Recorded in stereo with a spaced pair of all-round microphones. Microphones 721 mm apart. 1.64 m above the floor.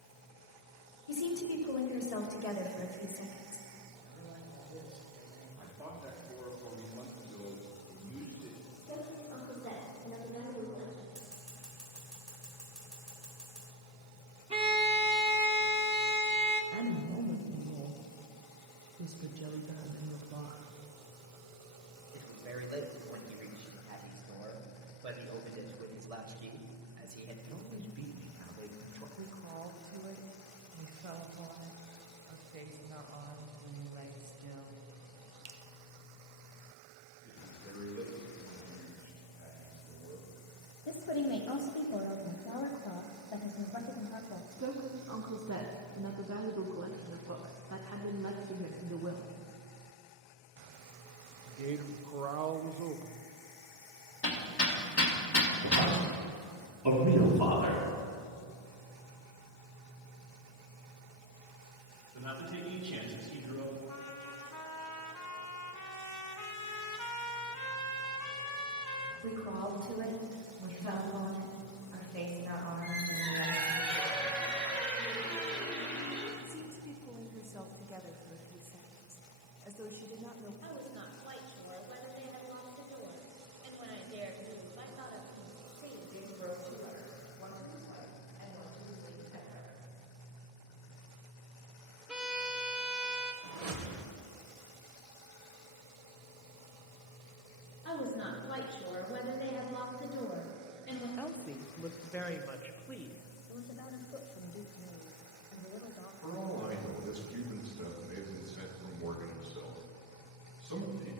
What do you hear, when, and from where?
1.1 s a woman speaking: 55° left (ahead or behind), 1.2 m
3.9 s a man speaking: 55° right (ahead or behind), 2.5 m
5.6 s a man speaking: 5° right (ahead or behind), 3 m
8.8 s a woman speaking: 15° left (ahead or behind), 2.5 m
11.2 s scissors: 60° right (ahead or behind), 3 m
14.5 s a violin: 10° right (ahead or behind), 0.6 m
16.7 s a woman speaking: 55° right (ahead or behind), 0.8 m
22.1 s a man speaking: 55° right (ahead or behind), 1.1 m
27.4 s a man speaking: 65° right (ahead or behind), 1.1 m
29.2 s a woman speaking: 45° right (ahead or behind), 0.9 m
35.5 s dripping: 60° right (ahead or behind), 0.7 m
37.2 s a man speaking: 20° right (ahead or behind), 2.5 m
40.9 s a woman speaking: 40° left (ahead or behind), 0.6 m
44.5 s a woman speaking: 25° right (ahead or behind), 0.6 m
51.5 s a man speaking: 65° right (ahead or behind), 0.6 m
54.2 s hammering: 30° left (ahead or behind), 1.4 m
55.6 s a man speaking: 35° right (ahead or behind), 3 m
62.1 s a man speaking: 75° right (ahead or behind), 2.5 m
63.9 s a trumpet: 25° left (ahead or behind), 0.6 m
69.2 s a woman speaking: 55° right (ahead or behind), 2 m
72.8 s a squeak: centre (ahead or behind), 1.9 m
76.4 s a woman speaking: 5° right (ahead or behind), 0.9 m
80.6 s a woman speaking: 50° right (ahead or behind), 1.2 m
86.1 s a woman speaking: 85° right, 4 m
92.1 s a violin: centre (ahead or behind), 0.5 m
93.4 s a whoosh: 55° right (ahead or behind), 1.1 m
97.8 s a woman speaking: 15° left (ahead or behind), 1.5 m
101.2 s a woman speaking: 5° left (ahead or behind), 0.6 m
103.5 s a woman speaking: 55° left (ahead or behind), 0.8 m
106.2 s a man speaking: 30° right (ahead or behind), 1.9 m